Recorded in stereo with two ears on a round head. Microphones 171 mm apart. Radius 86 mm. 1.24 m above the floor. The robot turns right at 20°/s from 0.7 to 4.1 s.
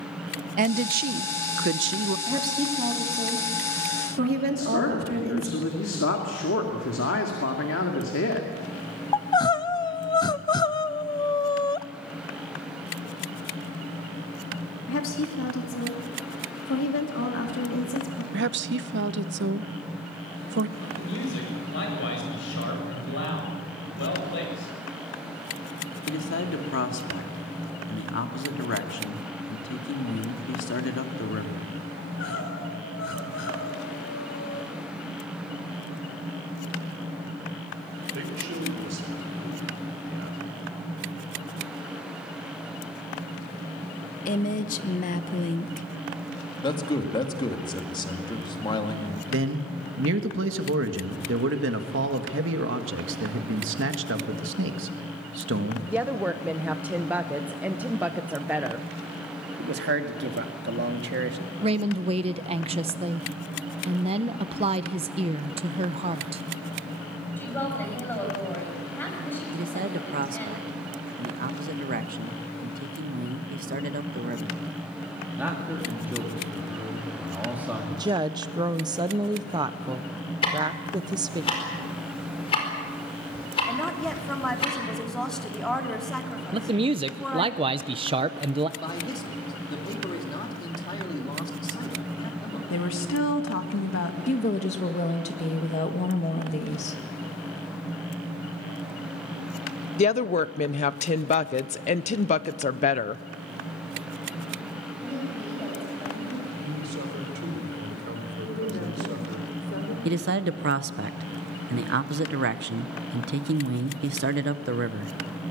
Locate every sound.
0.6 s a woman speaking: 45° right (ahead or behind), 0.6 m; by 2.2 s 75° right (ahead or behind), 0.6 m
2.3 s a woman speaking: 160° right, 3.5 m; by 5.5 s 125° right, 3.5 m
4.5 s a man speaking: 75° left (ahead or behind), 2.5 m
9.1 s crying: 25° left (ahead or behind), 0.6 m
14.9 s a woman speaking: 75° left (ahead or behind), 2.5 m
18.3 s a woman speaking: 65° right (ahead or behind), 0.6 m
20.8 s a man speaking: 65° left (ahead or behind), 8 m
26.1 s a man speaking: 70° left (ahead or behind), 2 m
32.0 s crying: 70° left (ahead or behind), 3 m
38.1 s a man speaking: 65° right (ahead or behind), 4.5 m
44.2 s a woman speaking: 45° left (ahead or behind), 1.0 m
46.6 s a man speaking: 25° left (ahead or behind), 2 m
49.3 s a man speaking: 70° right (ahead or behind), 1.7 m
55.9 s a woman speaking: 10° right (ahead or behind), 0.8 m
59.6 s a man speaking: 65° right (ahead or behind), 1.7 m
61.6 s a woman speaking: 30° right (ahead or behind), 0.9 m
67.4 s a woman speaking: 10° left (ahead or behind), 6 m
69.5 s a man speaking: 50° right (ahead or behind), 1.3 m
75.4 s a man speaking: 10° right (ahead or behind), 2.5 m
77.9 s a woman speaking: 20° right (ahead or behind), 0.7 m
80.4 s ticking: 30° left (ahead or behind), 4.5 m
83.7 s a woman speaking: 5° left (ahead or behind), 3 m
86.5 s a man speaking: 30° right (ahead or behind), 0.6 m
88.8 s a man speaking: 25° left (ahead or behind), 2.5 m
92.7 s a woman speaking: 80° left, 2 m
94.3 s a woman speaking: 35° left (ahead or behind), 1.9 m
100.0 s a woman speaking: 35° left (ahead or behind), 0.5 m
105.0 s a woman speaking: 15° left (ahead or behind), 10 m
106.6 s a man speaking: 55° right (ahead or behind), 4 m
108.4 s a woman speaking: 65° left (ahead or behind), 4 m
110.0 s a man speaking: 60° right (ahead or behind), 0.9 m